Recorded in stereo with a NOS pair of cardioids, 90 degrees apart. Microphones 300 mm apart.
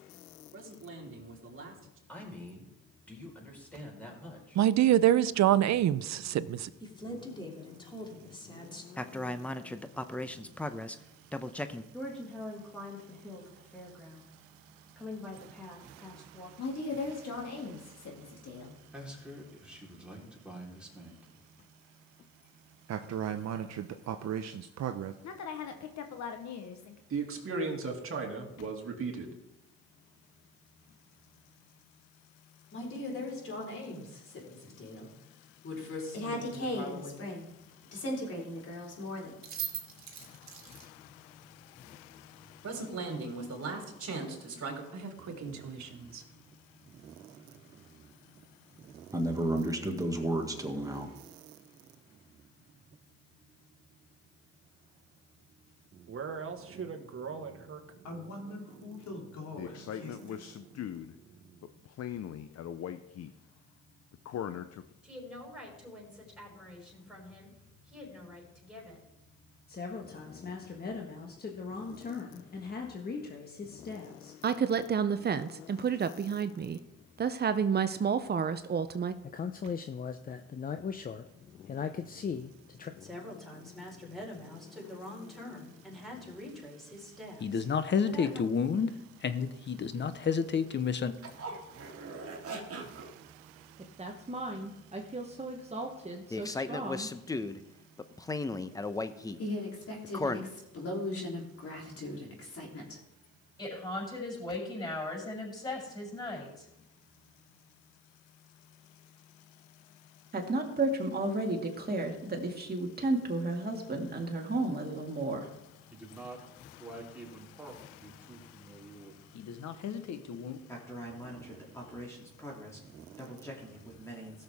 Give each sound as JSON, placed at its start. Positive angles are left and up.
{"t": 0.5, "sound": "a man speaking", "azimuth_deg": -45, "distance_m": 3.5}
{"t": 2.1, "sound": "a man speaking", "azimuth_deg": 5, "distance_m": 4.5}
{"t": 4.5, "sound": "a woman speaking", "azimuth_deg": -65, "distance_m": 0.6}
{"t": 6.8, "sound": "a woman speaking", "azimuth_deg": 15, "distance_m": 3.0}
{"t": 9.0, "sound": "a man speaking", "azimuth_deg": 5, "distance_m": 0.8}
{"t": 11.9, "sound": "a woman speaking", "azimuth_deg": 5, "distance_m": 2.5}
{"t": 16.6, "sound": "a woman speaking", "azimuth_deg": 60, "distance_m": 2.5}
{"t": 18.9, "sound": "a man speaking", "azimuth_deg": -5, "distance_m": 4.0}
{"t": 22.9, "sound": "a man speaking", "azimuth_deg": -65, "distance_m": 0.7}
{"t": 25.2, "sound": "a woman speaking", "azimuth_deg": 70, "distance_m": 1.2}
{"t": 27.1, "sound": "a man speaking", "azimuth_deg": -45, "distance_m": 2.5}
{"t": 32.7, "sound": "a woman speaking", "azimuth_deg": 45, "distance_m": 4.5}
{"t": 36.1, "sound": "a woman speaking", "azimuth_deg": 55, "distance_m": 3.5}
{"t": 39.4, "sound": "keys jangling", "azimuth_deg": -65, "distance_m": 1.6}
{"t": 42.6, "sound": "a man speaking", "azimuth_deg": -55, "distance_m": 3.5}
{"t": 44.9, "sound": "a woman speaking", "azimuth_deg": -65, "distance_m": 1.9}
{"t": 49.1, "sound": "a man speaking", "azimuth_deg": -10, "distance_m": 1.8}
{"t": 56.1, "sound": "a man speaking", "azimuth_deg": -50, "distance_m": 1.5}
{"t": 58.0, "sound": "a man speaking", "azimuth_deg": 70, "distance_m": 3.0}
{"t": 59.6, "sound": "a man speaking", "azimuth_deg": 55, "distance_m": 0.7}
{"t": 65.0, "sound": "a woman speaking", "azimuth_deg": 0, "distance_m": 5.0}
{"t": 69.7, "sound": "a woman speaking", "azimuth_deg": 30, "distance_m": 1.5}
{"t": 74.4, "sound": "a woman speaking", "azimuth_deg": -35, "distance_m": 0.5}
{"t": 79.2, "sound": "a man speaking", "azimuth_deg": 30, "distance_m": 0.6}
{"t": 83.0, "sound": "a woman speaking", "azimuth_deg": 0, "distance_m": 4.5}
{"t": 87.4, "sound": "a man speaking", "azimuth_deg": 40, "distance_m": 0.9}
{"t": 91.2, "sound": "a zipper", "azimuth_deg": -50, "distance_m": 2.5}
{"t": 93.8, "sound": "a woman speaking", "azimuth_deg": -20, "distance_m": 1.2}
{"t": 96.3, "sound": "a man speaking", "azimuth_deg": 10, "distance_m": 0.8}
{"t": 99.4, "sound": "a woman speaking", "azimuth_deg": 50, "distance_m": 3.5}
{"t": 103.6, "sound": "a woman speaking", "azimuth_deg": 15, "distance_m": 6.0}
{"t": 110.3, "sound": "a woman speaking", "azimuth_deg": -30, "distance_m": 2.0}
{"t": 115.9, "sound": "a man speaking", "azimuth_deg": -5, "distance_m": 3.5}
{"t": 119.3, "sound": "a man speaking", "azimuth_deg": 70, "distance_m": 1.2}
{"t": 120.7, "sound": "a man speaking", "azimuth_deg": 10, "distance_m": 3.0}